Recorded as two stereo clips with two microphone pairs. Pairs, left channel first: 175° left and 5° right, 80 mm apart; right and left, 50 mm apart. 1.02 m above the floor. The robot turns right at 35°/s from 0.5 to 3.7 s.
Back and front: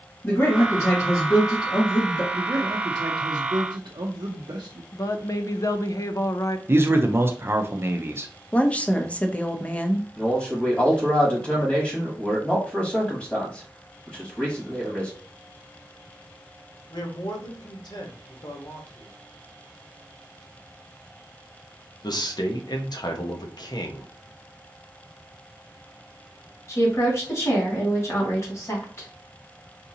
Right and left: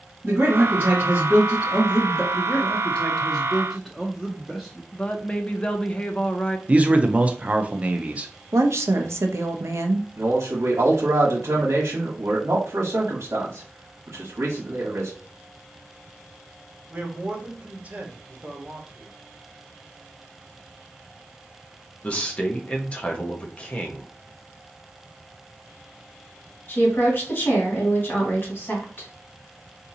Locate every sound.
0.2 s a man speaking: 125° left, 1.8 m; by 2.2 s 175° right, 1.8 m
2.3 s a man speaking: 60° right, 0.5 m; by 4.8 s 10° right, 0.5 m
4.9 s a woman speaking: 150° right, 0.5 m
6.7 s a man speaking: 40° left, 0.5 m
8.5 s a woman speaking: 110° left, 0.6 m
10.2 s a man speaking: 105° left, 1.1 m
16.9 s a man speaking: 150° left, 1.1 m
22.0 s a man speaking: 155° right, 0.9 m
26.7 s a woman speaking: 135° right, 2 m